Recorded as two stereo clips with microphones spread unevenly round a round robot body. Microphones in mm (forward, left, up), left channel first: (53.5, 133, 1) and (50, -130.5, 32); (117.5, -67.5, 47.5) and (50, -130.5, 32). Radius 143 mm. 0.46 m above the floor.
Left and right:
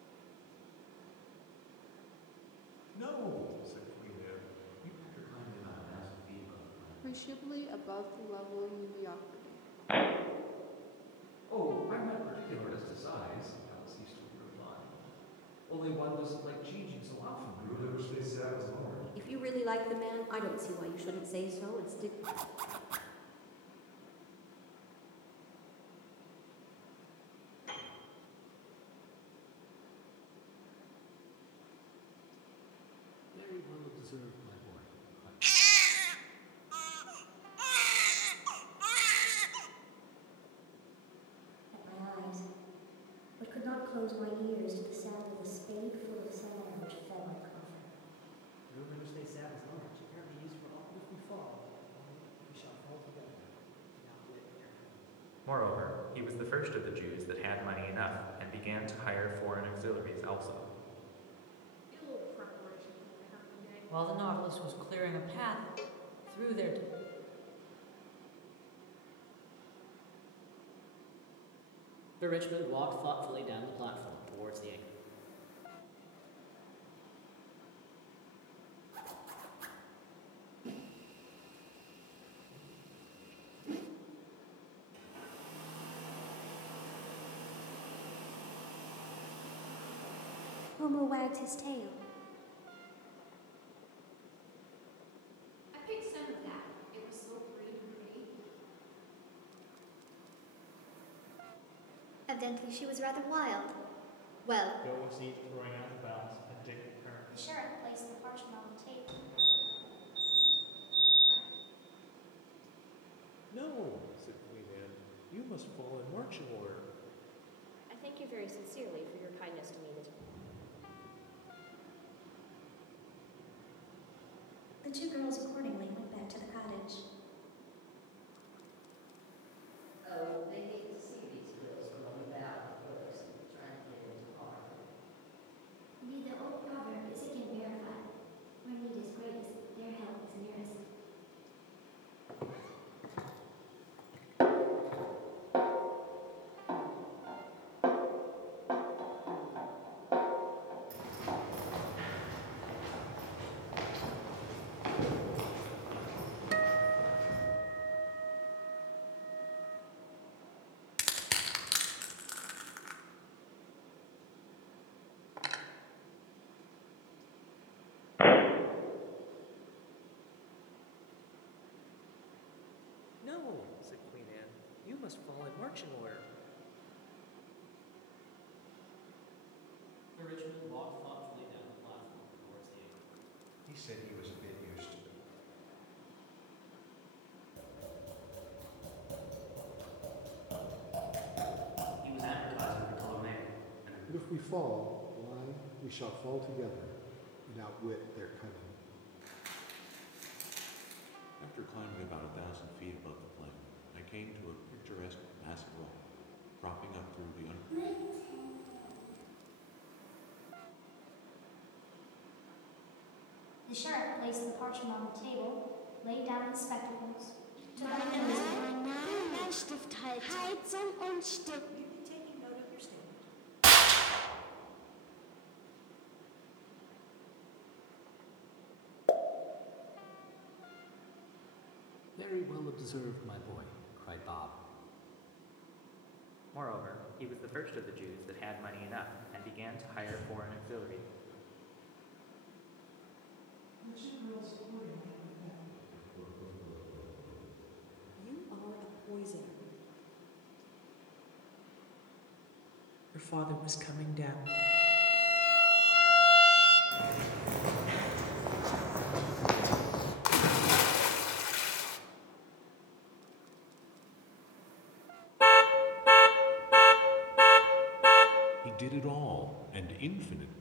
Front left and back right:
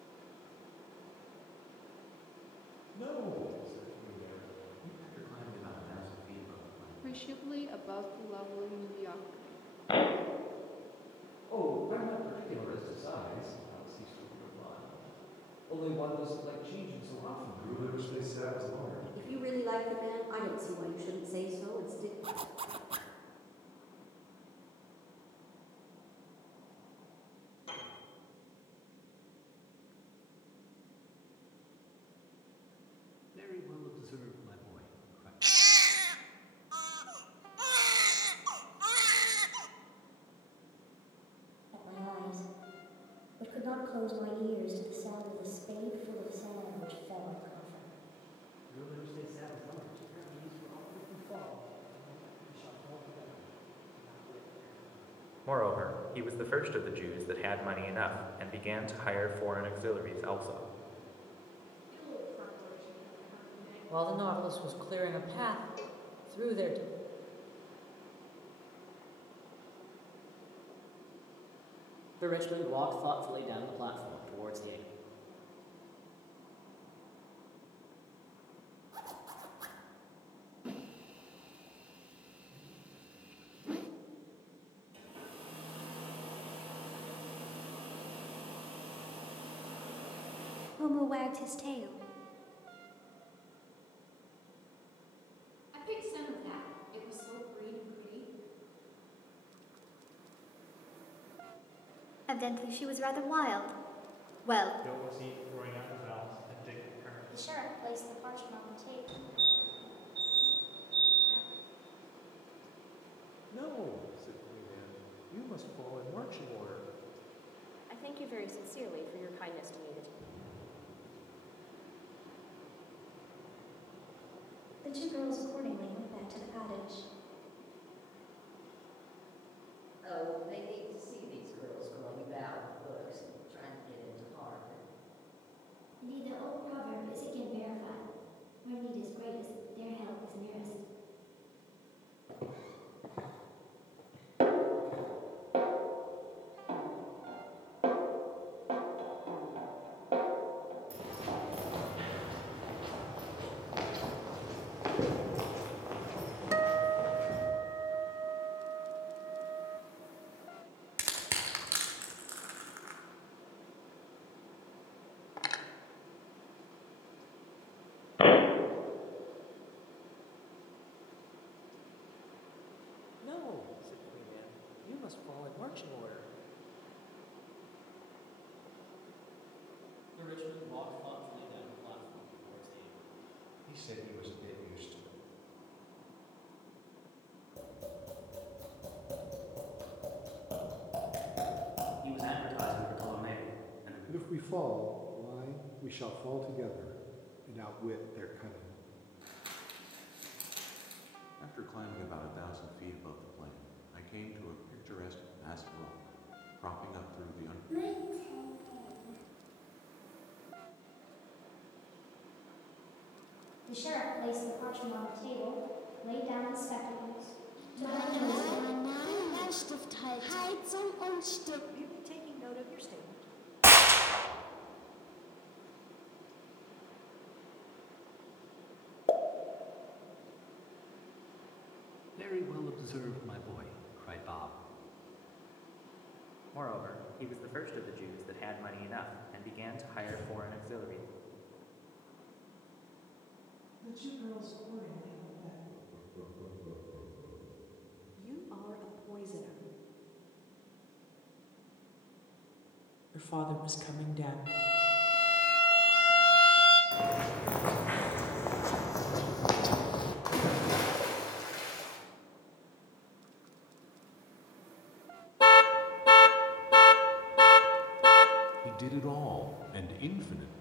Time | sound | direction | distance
2.9 | a man speaking | 80° left | 3 m
5.0 | a man speaking | 70° right | 5 m
7.0 | a woman speaking | 130° left | 0.9 m
9.9 | a pop | 5° left | 1.1 m
11.5 | a man speaking | 60° left | 2.5 m
17.6 | a man speaking | 105° right | 6 m
19.1 | a woman speaking | 175° left | 1.1 m
22.2 | a zipper | 110° right | 0.7 m
27.7 | a piano | 25° left | 5 m
33.4 | a man speaking | 135° left | 0.9 m
35.4 | a baby crying | 115° right | 0.6 m
41.7 | a woman speaking | 140° right | 3 m
48.7 | a man speaking | 130° left | 1.7 m
50.9 | a man speaking | 145° left | 2 m
55.5 | a man speaking | 70° right | 2 m
61.9 | a woman speaking | 155° right | 4 m
63.9 | a man speaking | 100° right | 1.9 m
65.8 | a cowbell | 90° left | 0.7 m
72.2 | a man speaking | 145° right | 1.2 m
78.9 | a zipper | 145° right | 1.2 m
80.7 | a whoosh | 120° right | 0.9 m
84.9 | a hair dryer | 110° right | 3.5 m
90.8 | a woman speaking | 155° left | 0.9 m
95.7 | a woman speaking | 105° right | 5 m
102.3 | a woman speaking | 35° right | 1.4 m
104.8 | a man speaking | 150° left | 1.7 m
107.3 | a woman speaking | 90° right | 3.5 m
109.1 | a fire alarm | 165° right | 3.5 m
113.5 | a man speaking | 80° left | 0.9 m
117.9 | a woman speaking | 30° right | 1.7 m
120.2 | a splash | 155° right | 3 m
124.8 | a woman speaking | 140° left | 2.5 m
130.0 | a woman speaking | 70° right | 6.5 m
136.0 | a woman speaking | 145° right | 6.5 m
142.3 | footsteps | 175° right | 1.9 m
144.4 | a snare drum | 170° right | 0.8 m
150.9 | footsteps | 125° right | 4 m
156.5 | a guitar | 130° right | 0.5 m
161.0 | crushing | 170° left | 1.0 m
165.4 | cutlery clinking | 10° right | 0.9 m
168.2 | a pop | 10° left | 0.8 m
173.2 | a man speaking | 70° left | 0.9 m
180.2 | a man speaking | 105° right | 3.5 m
183.7 | a man speaking | 145° right | 2.5 m
187.6 | tapping | 75° right | 6.5 m
192.0 | a man speaking | 90° right | 4.5 m
194.1 | a man speaking | 165° right | 0.9 m
199.2 | crumpling | 105° right | 4 m
201.4 | a man speaking | 75° left | 1.1 m
207.7 | a child speaking | 60° right | 6.5 m
213.7 | a woman speaking | 75° left | 3 m
217.6 | a cupboard door | 10° left | 0.9 m
221.7 | a man speaking | 70° right | 2 m
223.6 | a gunshot | 110° right | 1.1 m
229.1 | a pop | 45° left | 0.7 m
232.2 | a man speaking | 130° left | 1.0 m
236.5 | a man speaking | 5° left | 1.2 m
240.0 | breathing | 20° left | 4.5 m
243.8 | a woman speaking | 90° right | 4.5 m
245.7 | laughter | 105° right | 6.5 m
248.2 | a woman speaking | 135° left | 1.1 m
253.1 | a woman speaking | 55° left | 1.4 m
254.5 | a violin | 20° left | 1.6 m
256.9 | footsteps | 35° right | 3 m
260.2 | a splash | 110° left | 0.7 m
265.4 | an alarm | 20° left | 0.7 m
268.6 | a man speaking | 65° left | 0.9 m